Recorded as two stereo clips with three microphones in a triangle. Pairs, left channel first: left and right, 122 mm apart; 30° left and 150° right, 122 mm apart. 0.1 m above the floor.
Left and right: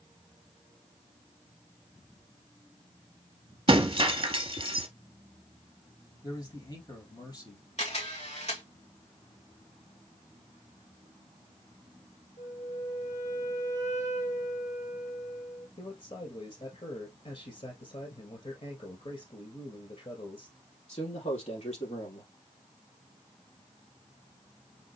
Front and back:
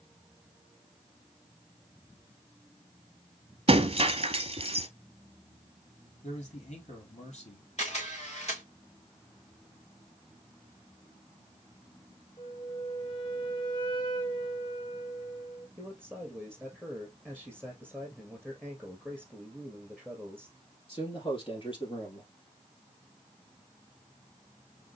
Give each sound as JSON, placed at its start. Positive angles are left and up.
{"t": 3.7, "sound": "breaking glass", "azimuth_deg": -125, "distance_m": 0.8}
{"t": 6.2, "sound": "a man speaking", "azimuth_deg": 35, "distance_m": 3.0}
{"t": 7.8, "sound": "a camera shutter", "azimuth_deg": 60, "distance_m": 3.5}
{"t": 12.4, "sound": "a flute", "azimuth_deg": 75, "distance_m": 1.4}
{"t": 15.8, "sound": "a man speaking", "azimuth_deg": 110, "distance_m": 2.0}
{"t": 20.9, "sound": "a man speaking", "azimuth_deg": 70, "distance_m": 3.5}